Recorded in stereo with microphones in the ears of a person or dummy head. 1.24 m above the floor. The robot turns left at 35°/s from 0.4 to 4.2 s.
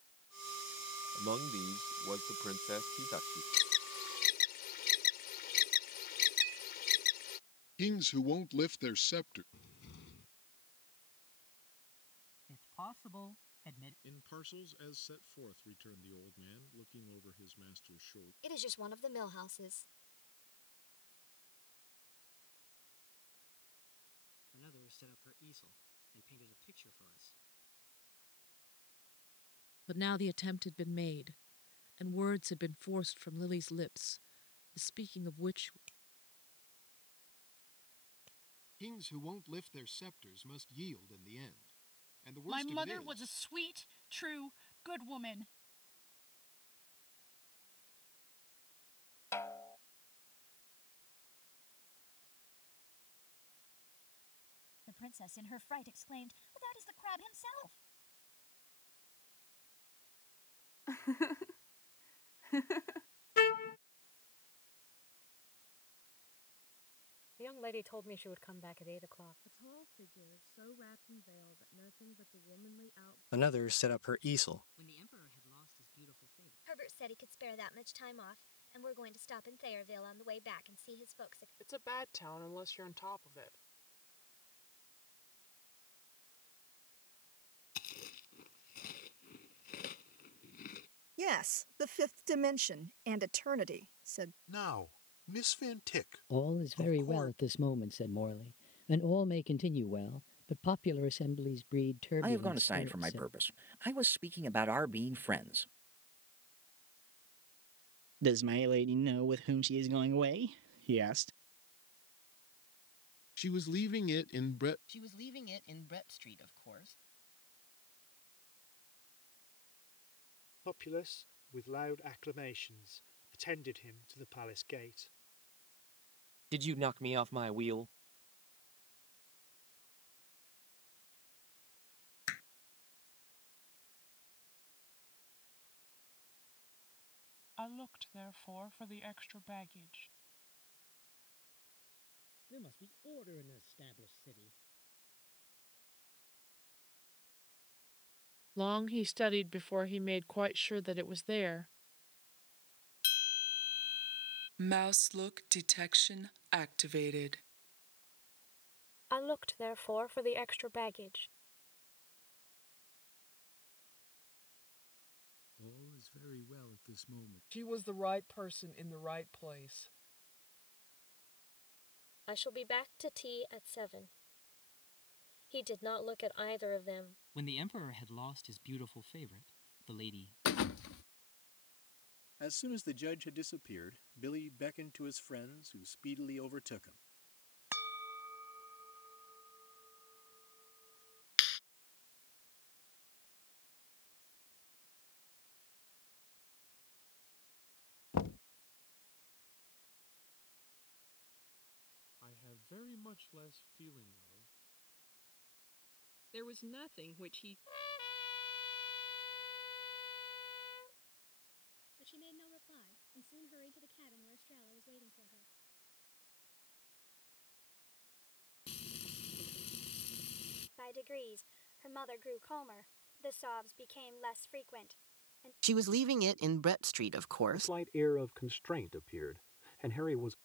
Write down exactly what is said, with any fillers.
Among these was the Princess Hidachi. Kings who won't lift their scepter. It's possible. Admit. In parcels as set forth, returned the old man, looking over his master's shoulder. It is just one of the mill houses. Another set up her easel and painted a picture for us. But now the attempt had been made, and words had been forced from Lily's lips, the speaking of which... Kings who won't lift their scepters must yield in the end. And the worst My mother of it is, was a sweet, true, good woman. The princess, in her fright, exclaimed, "Well, that is the crab himself." The young lady told me she would come back at eight o'clock. A tall figure, so wrapped in veil that nothing but the womanly out. Another set up her easel. When the emperor had lost his beautiful face. Herbert said he could spare that much time off, and we're going to stop in Thayerville on the way back and see his folks. It's a bad town unless you're on top of it. Yes, the fifth dimension and eternity, said... Now, Miss Van Tyck. All is very well at this moment, said Morley, and all may continue well, but popular assemblies breed turbulence. I have gone aside from my purpose. I was speaking about our being friends. Does my lady know with whom she is going away? He asked. She was leaving it in Brett... She was leaving it in Brett Street, of course. Populace, with loud acclamations, attended him to the palace gate. Did you knock me off my wheel? I looked, therefore, for the extra baggage. There must be order in an established city. Long he studied before he made quite sure that it was there. Mouse look detection activated. I looked, therefore, for the extra baggage. All is very well at this moment. She was the right person in the right place. I shall be back to tea at seven. He did not look at either of them. When the emperor had lost his beautiful favorite, the lady... As soon as the judge had disappeared, Billy beckoned to his friends, who speedily overtook him. I have very much less feeling of... There was nothing which he... But she made no reply, and soon hurried to the cabin where Estrella was waiting for her. By degrees, her mother grew calmer. The sobs became less frequent. And she was leaving it in Brett Street, of course. A slight air of constraint appeared, and Harry was...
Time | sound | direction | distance
1.1 | a man speaking | 130° right | ?
3.5 | an alarm | 75° left (ahead or behind) | ?
6.4 | a clink | 35° right (ahead or behind) | ?
7.8 | a man speaking | 50° left (ahead or behind) | ?
9.5 | a cupboard door | 60° left (ahead or behind) | ?
12.5 | a man speaking | 10° left (ahead or behind) | ?
14.0 | a man speaking | 70° left (ahead or behind) | ?
18.4 | a woman speaking | 80° left | ?
24.5 | a man speaking | 75° left (ahead or behind) | ?
29.9 | a woman speaking | 55° left (ahead or behind) | ?
35.9 | a finger snap | 10° right (ahead or behind) | ?
38.8 | a man speaking | 5° left (ahead or behind) | ?
42.5 | a woman speaking | centre (ahead or behind) | ?
49.3 | a snare drum | 20° left (ahead or behind) | ?
54.9 | a woman speaking | 30° left (ahead or behind) | ?
60.9 | a giggle | 10° left (ahead or behind) | ?
63.4 | a trumpet | 40° left (ahead or behind) | ?
67.4 | a woman speaking | 15° left (ahead or behind) | ?
69.5 | a woman speaking | 45° left (ahead or behind) | ?
73.3 | a man speaking | 80° left | ?
74.8 | a man speaking | 70° left (ahead or behind) | ?
76.7 | a woman speaking | 65° left (ahead or behind) | ?
81.6 | a woman speaking | 20° left (ahead or behind) | ?
87.8 | chewing | 50° left (ahead or behind) | ?
91.2 | a woman speaking | 45° right (ahead or behind) | ?
94.5 | a man speaking | 85° left | ?
96.3 | a man speaking | 40° left (ahead or behind) | ?
102.2 | a man speaking | 10° right (ahead or behind) | ?
108.2 | a man speaking | 60° right (ahead or behind) | ?
113.4 | a man speaking | 50° left (ahead or behind) | ?
114.9 | a man speaking | 55° left (ahead or behind) | ?
120.7 | a man speaking | 45° left (ahead or behind) | ?
126.5 | a man speaking | 30° right (ahead or behind) | ?
132.3 | hammering | 60° left (ahead or behind) | ?
137.6 | a woman speaking | 5° left (ahead or behind) | ?
142.5 | a man speaking | 40° left (ahead or behind) | ?
148.6 | a woman speaking | centre (ahead or behind) | ?
153.0 | a bell | 50° left (ahead or behind) | ?
154.6 | a woman speaking | 50° right (ahead or behind) | ?
159.1 | a woman speaking | 15° left (ahead or behind) | ?
165.6 | a man speaking | 65° left (ahead or behind) | ?
167.5 | a woman speaking | 10° left (ahead or behind) | ?
172.3 | a woman speaking | 30° left (ahead or behind) | ?
177.3 | a man speaking | 35° left (ahead or behind) | ?
180.4 | a thud | 55° left (ahead or behind) | ?
182.4 | a man speaking | 40° left (ahead or behind) | ?
187.7 | a bell | 10° right (ahead or behind) | ?
191.4 | a clap | 65° left (ahead or behind) | ?
198.1 | knocking | 85° left | ?
202.2 | a man speaking | 30° left (ahead or behind) | ?
206.3 | a woman speaking | 10° left (ahead or behind) | ?
207.7 | a trumpet | 30° left (ahead or behind) | ?
212.0 | a woman speaking | 30° left (ahead or behind) | ?
218.7 | frying | 35° left (ahead or behind) | ?
220.8 | a woman speaking | 10° left (ahead or behind) | ?
225.6 | a man speaking | 85° right | ?
227.5 | a man speaking | 10° left (ahead or behind) | ?